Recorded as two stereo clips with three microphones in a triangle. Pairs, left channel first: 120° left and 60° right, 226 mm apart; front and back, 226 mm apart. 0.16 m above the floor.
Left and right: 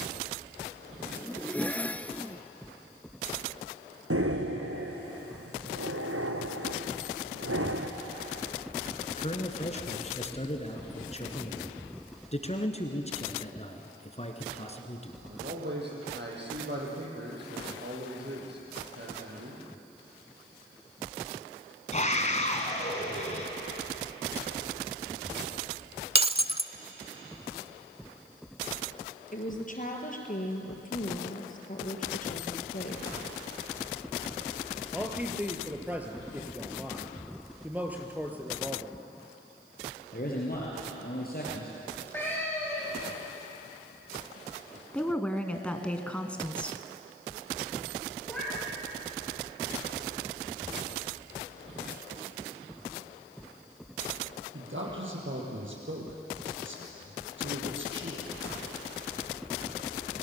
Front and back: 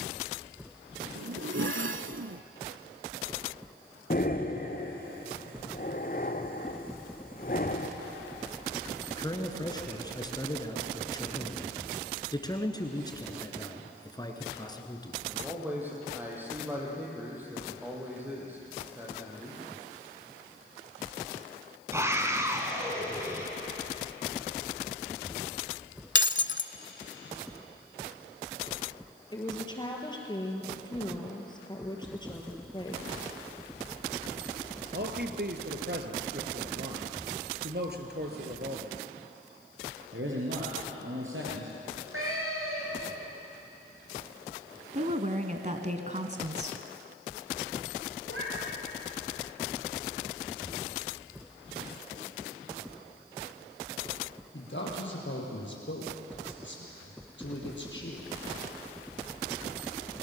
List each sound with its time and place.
1.1 s a zipper: 160° right, 0.5 m
4.1 s breathing: 50° right, 2.5 m
9.1 s a man speaking: 65° left, 2.5 m
15.2 s a man speaking: 100° right, 6.5 m
21.9 s a scream: 115° left, 1.4 m
26.1 s breaking glass: straight ahead, 0.6 m
29.3 s a woman speaking: 70° left, 4 m
34.9 s a man speaking: 140° right, 2.5 m
40.1 s a man speaking: 160° left, 4 m
41.9 s a cat meowing: 160° right, 9 m
44.9 s a woman speaking: 160° right, 1.5 m
48.2 s a cat meowing: 155° right, 9 m
54.5 s a man speaking: 30° right, 6 m